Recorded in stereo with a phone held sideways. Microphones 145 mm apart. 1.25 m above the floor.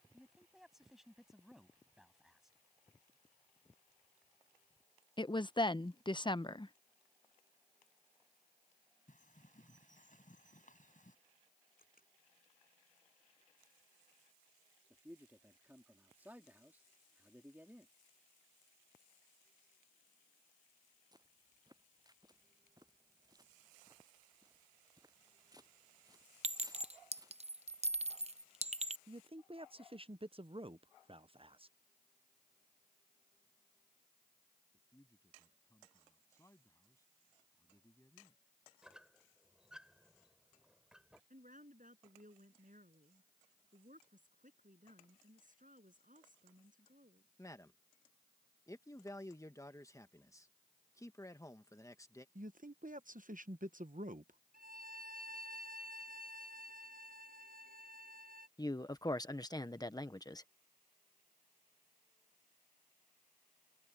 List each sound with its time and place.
0.1 s a man speaking: 5° right (ahead or behind)
5.2 s a woman speaking: 35° left (ahead or behind)
9.1 s a bird: 65° left (ahead or behind)
11.8 s a camera shutter: 90° left
14.9 s a man speaking: 15° right (ahead or behind)
21.1 s footsteps: 25° right (ahead or behind)
26.4 s a clink: 50° right (ahead or behind)
29.1 s a man speaking: 40° right (ahead or behind)
34.7 s a man speaking: 20° left (ahead or behind)
38.8 s a squeak: 5° right (ahead or behind)
41.3 s a woman speaking: 65° right (ahead or behind)
47.4 s a man speaking: 20° left (ahead or behind)
52.4 s a man speaking: 70° right (ahead or behind)
54.5 s a violin: 85° right
58.6 s a man speaking: 25° left (ahead or behind)